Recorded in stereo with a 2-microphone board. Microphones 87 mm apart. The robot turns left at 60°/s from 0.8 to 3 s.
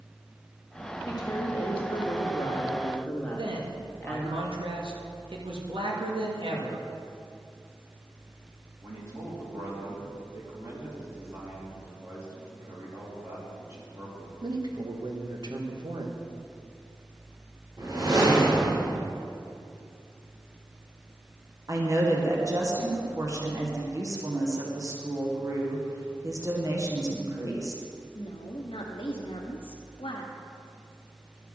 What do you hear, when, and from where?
1.1 s a woman speaking: 135° left, 2.5 m; by 4.3 s 20° left, 2.5 m
3.3 s a man speaking: 75° right (ahead or behind), 2 m
8.8 s a man speaking: 35° right (ahead or behind), 4 m
14.4 s a man speaking: 55° right (ahead or behind), 1.4 m
17.8 s a whoosh: 50° right (ahead or behind), 3 m
21.7 s a woman speaking: 40° right (ahead or behind), 1.7 m
28.1 s a woman speaking: 80° left, 1.1 m